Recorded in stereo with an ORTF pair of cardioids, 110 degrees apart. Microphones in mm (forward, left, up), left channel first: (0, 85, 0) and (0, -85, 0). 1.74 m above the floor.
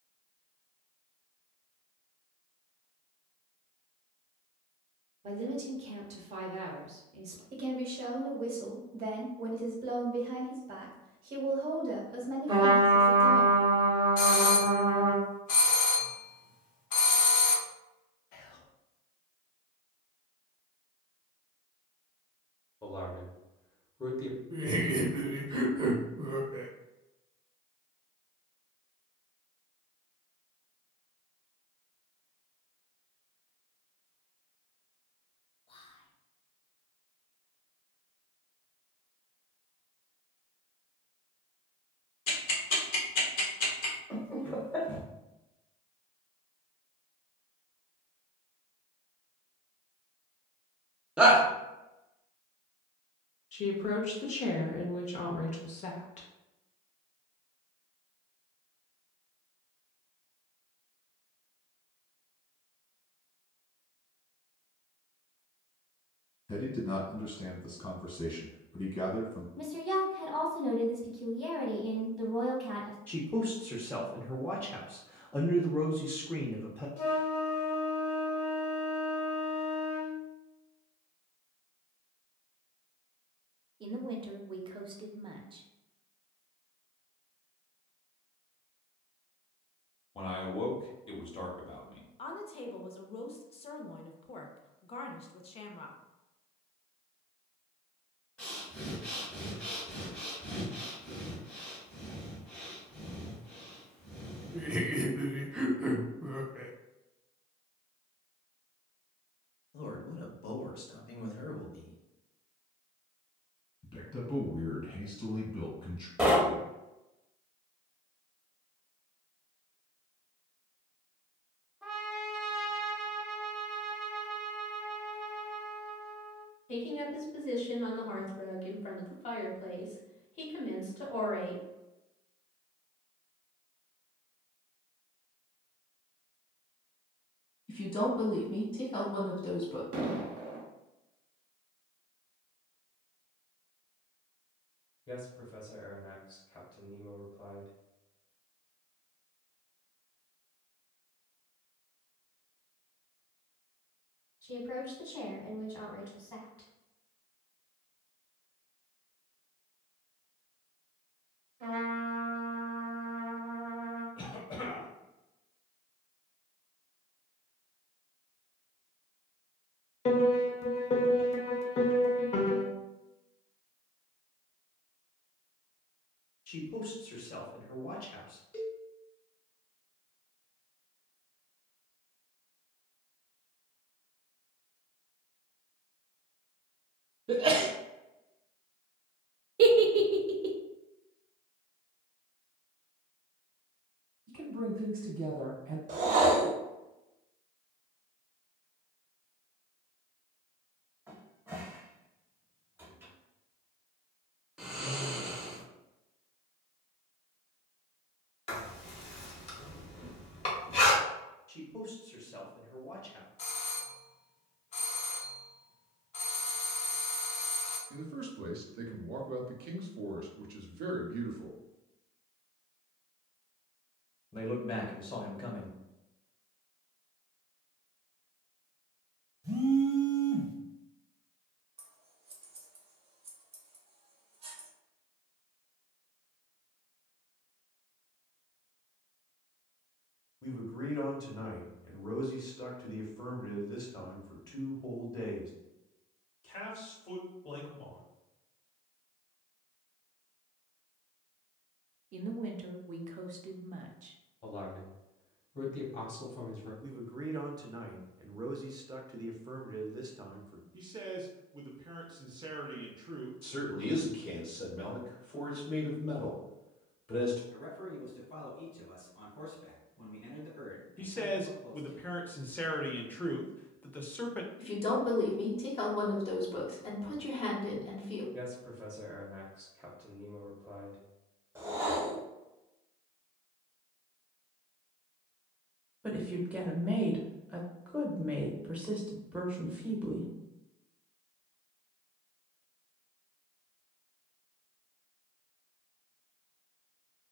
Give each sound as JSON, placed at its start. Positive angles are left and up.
{"t": 5.2, "sound": "a woman speaking", "azimuth_deg": -40, "distance_m": 0.8}
{"t": 7.5, "sound": "a woman speaking", "azimuth_deg": -60, "distance_m": 1.0}
{"t": 12.5, "sound": "a trumpet", "azimuth_deg": -30, "distance_m": 0.7}
{"t": 14.2, "sound": "a doorbell", "azimuth_deg": 55, "distance_m": 0.5}
{"t": 18.3, "sound": "whispering", "azimuth_deg": 65, "distance_m": 0.5}
{"t": 22.8, "sound": "a man speaking", "azimuth_deg": 25, "distance_m": 1.0}
{"t": 24.5, "sound": "laughter", "azimuth_deg": -25, "distance_m": 0.8}
{"t": 35.7, "sound": "whispering", "azimuth_deg": 35, "distance_m": 0.6}
{"t": 42.3, "sound": "ticking", "azimuth_deg": 65, "distance_m": 1.0}
{"t": 44.1, "sound": "laughter", "azimuth_deg": 10, "distance_m": 0.8}
{"t": 51.2, "sound": "a shout", "azimuth_deg": -5, "distance_m": 0.6}
{"t": 53.5, "sound": "a woman speaking", "azimuth_deg": 45, "distance_m": 0.7}
{"t": 66.5, "sound": "a man speaking", "azimuth_deg": 30, "distance_m": 1.5}
{"t": 69.6, "sound": "a woman speaking", "azimuth_deg": 5, "distance_m": 1.0}
{"t": 73.1, "sound": "a man speaking", "azimuth_deg": 10, "distance_m": 0.5}
{"t": 77.0, "sound": "a flute", "azimuth_deg": 40, "distance_m": 1.3}
{"t": 83.8, "sound": "a woman speaking", "azimuth_deg": -30, "distance_m": 0.6}
{"t": 90.2, "sound": "a man speaking", "azimuth_deg": 30, "distance_m": 0.9}
{"t": 92.2, "sound": "a woman speaking", "azimuth_deg": 35, "distance_m": 0.5}
{"t": 98.4, "sound": "breathing", "azimuth_deg": 10, "distance_m": 1.1}
{"t": 104.5, "sound": "laughter", "azimuth_deg": -5, "distance_m": 0.6}
{"t": 109.7, "sound": "a man speaking", "azimuth_deg": 65, "distance_m": 0.8}
{"t": 113.8, "sound": "a man speaking", "azimuth_deg": 30, "distance_m": 1.5}
{"t": 116.2, "sound": "knocking", "azimuth_deg": -5, "distance_m": 0.9}
{"t": 121.8, "sound": "a trumpet", "azimuth_deg": 0, "distance_m": 0.7}
{"t": 126.7, "sound": "a woman speaking", "azimuth_deg": 45, "distance_m": 1.2}
{"t": 137.7, "sound": "a woman speaking", "azimuth_deg": 30, "distance_m": 1.4}
{"t": 139.9, "sound": "an explosion", "azimuth_deg": -60, "distance_m": 0.9}
{"t": 145.1, "sound": "a man speaking", "azimuth_deg": 25, "distance_m": 1.3}
{"t": 154.4, "sound": "a woman speaking", "azimuth_deg": 25, "distance_m": 1.3}
{"t": 161.6, "sound": "a trumpet", "azimuth_deg": -50, "distance_m": 0.9}
{"t": 164.2, "sound": "a cough", "azimuth_deg": 30, "distance_m": 1.3}
{"t": 170.1, "sound": "a piano", "azimuth_deg": 40, "distance_m": 0.7}
{"t": 176.5, "sound": "a man speaking", "azimuth_deg": 55, "distance_m": 0.9}
{"t": 178.5, "sound": "a cowbell", "azimuth_deg": 10, "distance_m": 0.6}
{"t": 187.3, "sound": "a sneeze", "azimuth_deg": -30, "distance_m": 0.6}
{"t": 189.6, "sound": "a giggle", "azimuth_deg": -65, "distance_m": 0.5}
{"t": 194.3, "sound": "a woman speaking", "azimuth_deg": -65, "distance_m": 1.2}
{"t": 195.9, "sound": "a whoosh", "azimuth_deg": -45, "distance_m": 0.6}
{"t": 201.1, "sound": "a cupboard door", "azimuth_deg": -10, "distance_m": 0.8}
{"t": 204.6, "sound": "snoring", "azimuth_deg": -5, "distance_m": 0.7}
{"t": 208.5, "sound": "writing", "azimuth_deg": 40, "distance_m": 1.1}
{"t": 211.5, "sound": "a man speaking", "azimuth_deg": 20, "distance_m": 1.0}
{"t": 213.4, "sound": "a doorbell", "azimuth_deg": 45, "distance_m": 0.6}
{"t": 217.9, "sound": "a man speaking", "azimuth_deg": -70, "distance_m": 0.7}
{"t": 224.3, "sound": "a man speaking", "azimuth_deg": 30, "distance_m": 1.3}
{"t": 229.4, "sound": "a phone buzzing", "azimuth_deg": -20, "distance_m": 0.9}
{"t": 231.8, "sound": "scissors", "azimuth_deg": -35, "distance_m": 0.8}
{"t": 240.4, "sound": "a man speaking", "azimuth_deg": 25, "distance_m": 1.0}
{"t": 246.4, "sound": "a man speaking", "azimuth_deg": 45, "distance_m": 1.1}
{"t": 252.1, "sound": "a woman speaking", "azimuth_deg": -50, "distance_m": 0.6}
{"t": 254.4, "sound": "a man speaking", "azimuth_deg": 45, "distance_m": 1.2}
{"t": 256.8, "sound": "a man speaking", "azimuth_deg": -25, "distance_m": 0.6}
{"t": 260.7, "sound": "a man speaking", "azimuth_deg": -25, "distance_m": 0.6}
{"t": 263.4, "sound": "a man speaking", "azimuth_deg": 35, "distance_m": 1.1}
{"t": 267.5, "sound": "a man speaking", "azimuth_deg": 40, "distance_m": 1.3}
{"t": 271.0, "sound": "a man speaking", "azimuth_deg": 10, "distance_m": 0.5}
{"t": 274.6, "sound": "a woman speaking", "azimuth_deg": 35, "distance_m": 1.0}
{"t": 278.3, "sound": "a man speaking", "azimuth_deg": -10, "distance_m": 0.6}
{"t": 281.6, "sound": "a whoosh", "azimuth_deg": -15, "distance_m": 0.9}
{"t": 286.0, "sound": "a woman speaking", "azimuth_deg": -10, "distance_m": 0.8}